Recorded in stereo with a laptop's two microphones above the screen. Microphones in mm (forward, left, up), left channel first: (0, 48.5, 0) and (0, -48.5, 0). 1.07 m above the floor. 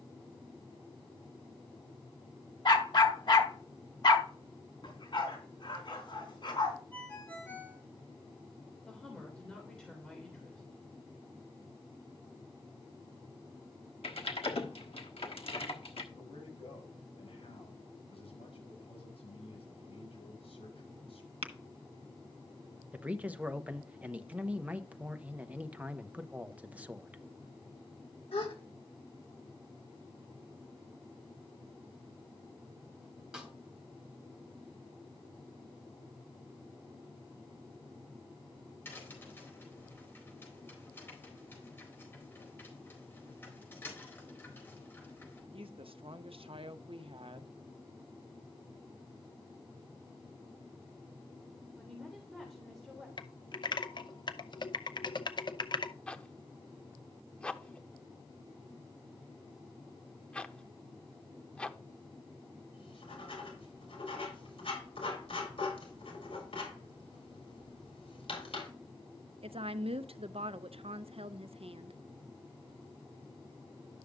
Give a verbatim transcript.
The Hummer did not return my interest. But where to go, and how, was as much of a puzzle to me as the age-old search for the sword. The breaches were open, and the enemy might pour in at any time and put all to the sword. He's the strongest child we had. But he met his match in Mister Webb. Its eye moved to the bottle which Hans held in his hand.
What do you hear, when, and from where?
2.6 s a dog barking: 50° left (ahead or behind), 1.0 m
4.8 s a dog barking: 50° left (ahead or behind), 4 m
6.9 s a ringtone: 15° left (ahead or behind), 6 m
8.8 s a woman speaking: 10° left (ahead or behind), 3 m
14.0 s typing on a keyboard: 80° left, 1.4 m
16.1 s a man speaking: 75° left (ahead or behind), 5.5 m
21.4 s tapping: 75° right (ahead or behind), 1.1 m
22.9 s a man speaking: 15° right (ahead or behind), 0.8 m
28.3 s a gasp: 75° left (ahead or behind), 1.8 m
33.3 s a snare drum: 5° right (ahead or behind), 3 m
38.9 s a crack: 20° left (ahead or behind), 4 m
45.5 s a woman speaking: 70° right (ahead or behind), 0.8 m
51.8 s a woman speaking: centre (ahead or behind), 3.5 m
53.2 s typing on a keyboard: 50° left (ahead or behind), 0.6 m
56.1 s a zipper: 10° left (ahead or behind), 0.7 m
62.7 s writing: 80° left, 3.5 m
69.4 s a woman speaking: 80° right, 0.5 m